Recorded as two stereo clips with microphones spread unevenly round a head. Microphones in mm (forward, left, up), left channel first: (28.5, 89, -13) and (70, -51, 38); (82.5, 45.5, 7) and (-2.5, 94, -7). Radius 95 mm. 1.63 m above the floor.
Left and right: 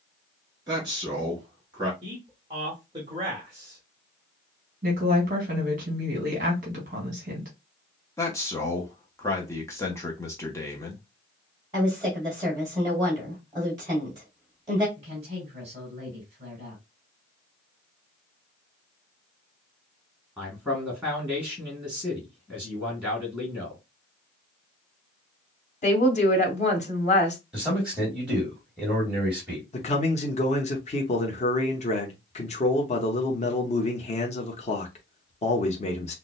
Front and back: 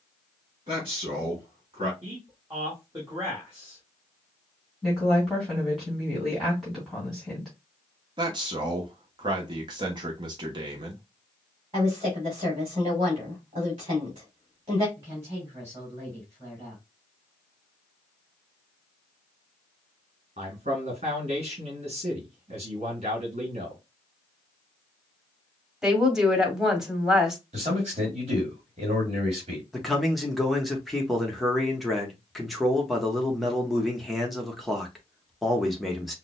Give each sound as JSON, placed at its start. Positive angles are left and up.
{"t": 0.7, "sound": "a man speaking", "azimuth_deg": -140, "distance_m": 3.0}
{"t": 2.0, "sound": "a man speaking", "azimuth_deg": -135, "distance_m": 1.3}
{"t": 4.8, "sound": "a woman speaking", "azimuth_deg": -120, "distance_m": 2.0}
{"t": 8.2, "sound": "a man speaking", "azimuth_deg": -165, "distance_m": 0.7}
{"t": 11.7, "sound": "a woman speaking", "azimuth_deg": -140, "distance_m": 3.0}
{"t": 15.0, "sound": "a woman speaking", "azimuth_deg": -135, "distance_m": 3.5}
{"t": 20.4, "sound": "a man speaking", "azimuth_deg": -160, "distance_m": 2.0}
{"t": 25.8, "sound": "a woman speaking", "azimuth_deg": 65, "distance_m": 1.9}
{"t": 27.5, "sound": "a man speaking", "azimuth_deg": -155, "distance_m": 2.0}
{"t": 29.7, "sound": "a man speaking", "azimuth_deg": 55, "distance_m": 1.0}